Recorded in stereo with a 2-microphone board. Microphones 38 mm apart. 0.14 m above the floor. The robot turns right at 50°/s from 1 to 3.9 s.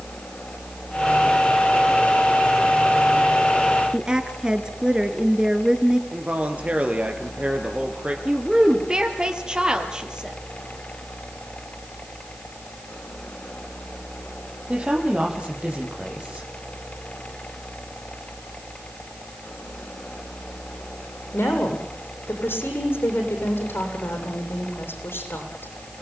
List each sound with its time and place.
3.9 s a woman speaking: 20° right (ahead or behind), 2 m
6.1 s a man speaking: 35° right (ahead or behind), 4 m
8.2 s a woman speaking: 20° right (ahead or behind), 3.5 m
14.7 s a woman speaking: 30° right (ahead or behind), 5.5 m
21.3 s a woman speaking: 80° left, 8.5 m